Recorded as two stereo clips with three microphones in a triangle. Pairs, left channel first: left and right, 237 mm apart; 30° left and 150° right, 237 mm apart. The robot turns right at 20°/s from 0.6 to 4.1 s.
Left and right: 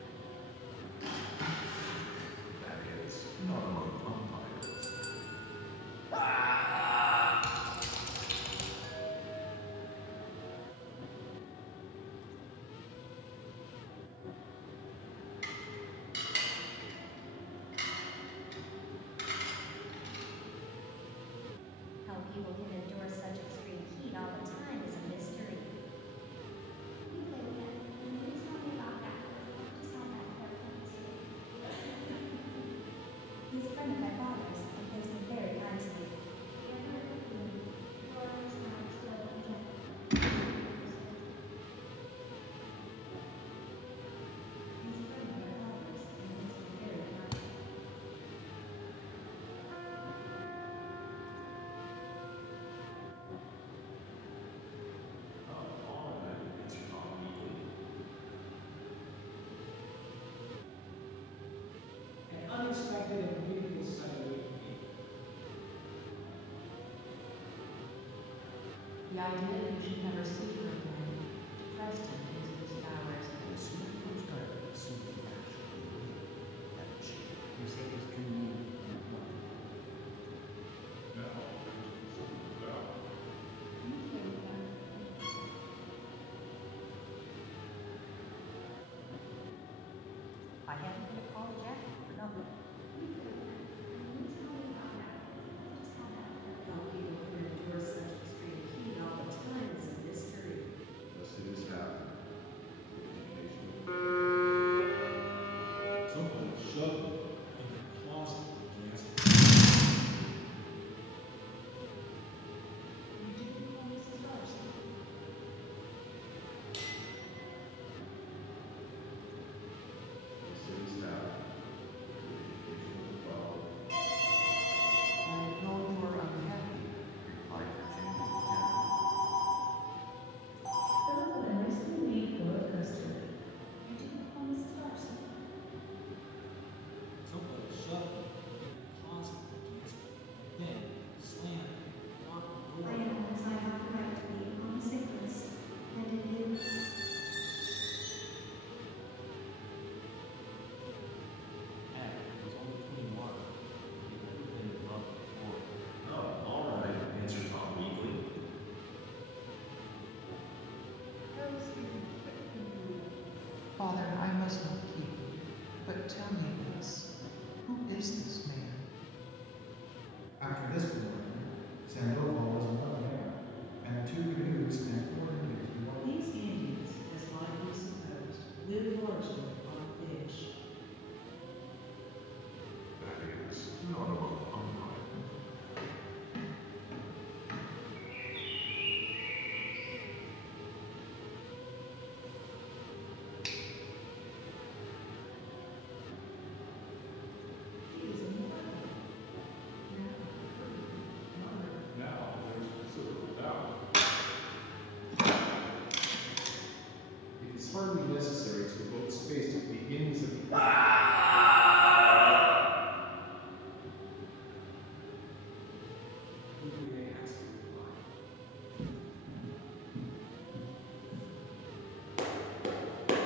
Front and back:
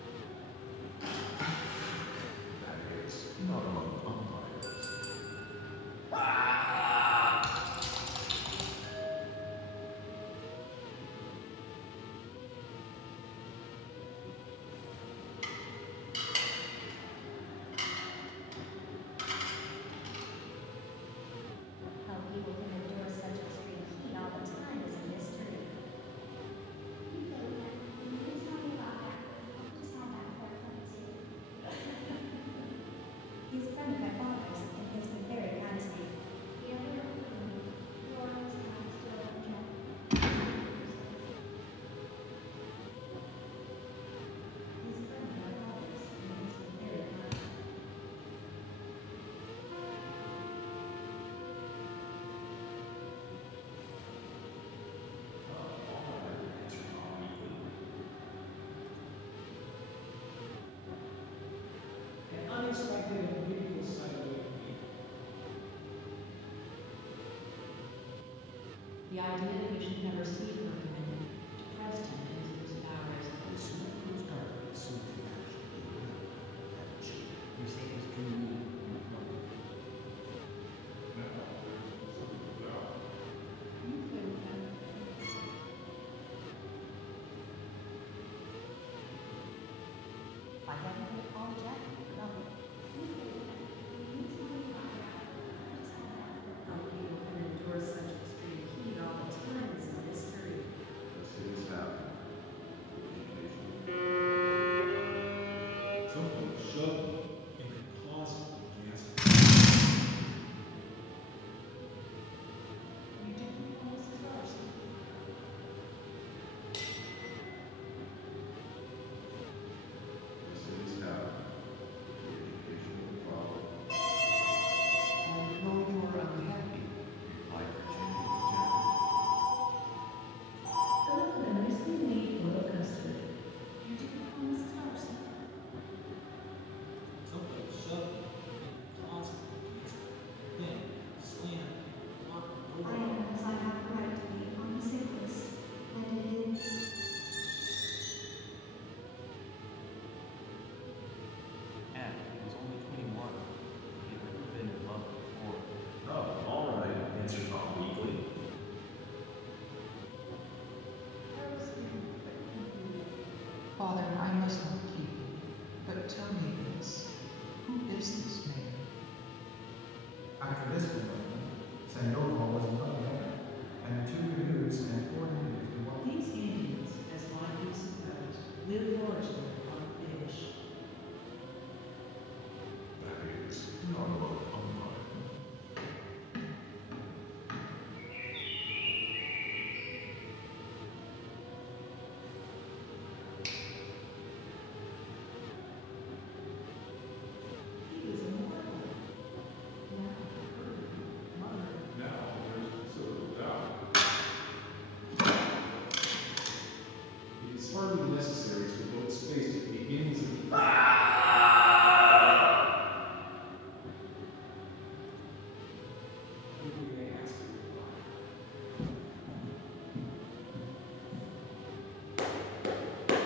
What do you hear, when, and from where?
1.0 s a drawer: 80° right, 3 m; by 2.5 s 50° right, 3 m
2.6 s a man speaking: 20° left, 1.1 m; by 5.0 s 50° left, 1.1 m
4.6 s a clink: 150° left, 0.7 m
6.1 s a scream: 50° left, 1.1 m
7.4 s typing on a keyboard: 145° left, 1.2 m
8.8 s a chime: 160° right, 1.0 m
15.4 s dishes clattering: 105° right, 1.0 m
22.1 s a woman speaking: 5° left, 1.4 m
27.1 s a woman speaking: 5° left, 1.6 m
31.6 s a giggle: 10° left, 2.5 m
33.5 s a woman speaking: 135° right, 1.3 m
36.5 s a woman speaking: 15° right, 2 m
40.1 s a gunshot: 95° right, 0.7 m
44.8 s a woman speaking: 50° left, 2.5 m
47.3 s a thud: 160° left, 0.7 m
49.7 s a trumpet: 90° right, 0.7 m
55.5 s a man speaking: 160° right, 2 m
62.3 s a man speaking: 95° left, 1.9 m
69.1 s a woman speaking: 155° right, 1.4 m
73.4 s a man speaking: 150° left, 1.1 m
77.6 s a man speaking: 120° right, 1.8 m
81.1 s a man speaking: straight behind, 2 m
83.8 s a woman speaking: 130° right, 1.2 m
85.2 s a violin: 110° left, 0.5 m
90.7 s a man speaking: 160° left, 1.0 m
92.9 s a woman speaking: 80° left, 1.5 m
96.7 s a woman speaking: 140° right, 2.5 m
101.1 s a man speaking: 70° right, 1.9 m
103.9 s a violin: 165° left, 0.9 m
106.1 s a man speaking: 155° right, 2 m
109.2 s a drill: 115° left, 1.1 m
113.2 s a woman speaking: 70° left, 1.7 m
116.7 s a bell: 35° right, 1.2 m
120.5 s a man speaking: 25° left, 2.5 m
123.9 s an alarm: 100° left, 1.5 m
125.2 s a man speaking: 25° left, 1.2 m
127.8 s a phone ringing: 15° right, 2.5 m
131.1 s a woman speaking: 35° left, 3 m
133.8 s a woman speaking: 60° right, 2.5 m
137.3 s a man speaking: 155° left, 1.4 m
142.8 s a woman speaking: 100° left, 2 m
146.5 s a squeak: 45° right, 1.5 m
151.9 s a man speaking: 55° right, 1.1 m
156.1 s a man speaking: 75° right, 2.5 m
161.3 s a woman speaking: 170° right, 0.9 m
163.8 s a woman speaking: 150° left, 1.1 m
170.4 s a man speaking: 135° left, 2 m
176.0 s a woman speaking: 40° left, 1.3 m
183.0 s a man speaking: 10° right, 1.4 m
185.1 s footsteps: straight ahead, 2.5 m; by 187.8 s 45° left, 2.5 m
187.9 s a bird: 110° right, 1.6 m
193.4 s a finger snap: 175° right, 1.0 m
197.9 s a woman speaking: 85° left, 1.7 m
201.9 s a man speaking: 15° left, 3 m
203.9 s a crack: 145° right, 0.8 m
207.4 s a man speaking: 165° left, 1.4 m
210.5 s a scream: 40° right, 3 m
216.5 s a man speaking: 85° left, 2 m
218.8 s footsteps: 55° right, 0.5 m; by 221.3 s 105° right, 1.9 m
222.2 s a clap: 140° right, 1.3 m